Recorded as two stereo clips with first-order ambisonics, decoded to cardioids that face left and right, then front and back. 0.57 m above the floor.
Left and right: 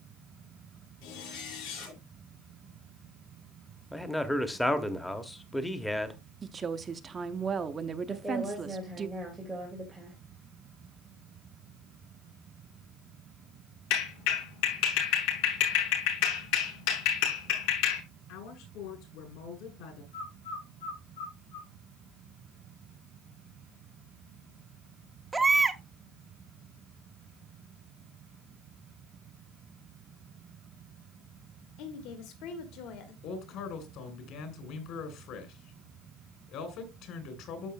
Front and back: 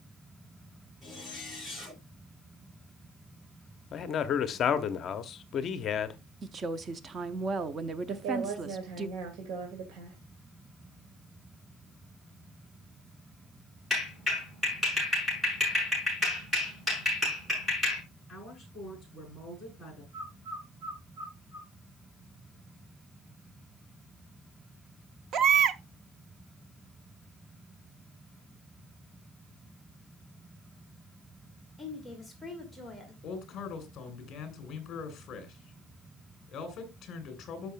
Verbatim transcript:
I had not heard a sound in the house, but he had. He chose his time well when they were defenseless. There was no time now to go over the path. Our sports were molded by the Amy gave a scream of joy at the Old Cardlestone began to whimper afresh. Elphick turned a troubled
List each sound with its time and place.
1.0 s a zipper: 100° left, 6.5 m
3.9 s a man speaking: 10° left, 0.8 m
6.4 s a woman speaking: 140° right, 0.6 m
8.1 s a woman speaking: 175° right, 2.5 m
13.9 s a clap: 90° left, 7 m
18.3 s a woman speaking: 90° left, 7 m
20.1 s a bird: 90° left, 4 m
25.3 s a baby crying: 165° right, 0.6 m
31.8 s a woman speaking: 90° left, 2 m
33.2 s a man speaking: 55° left, 2.5 m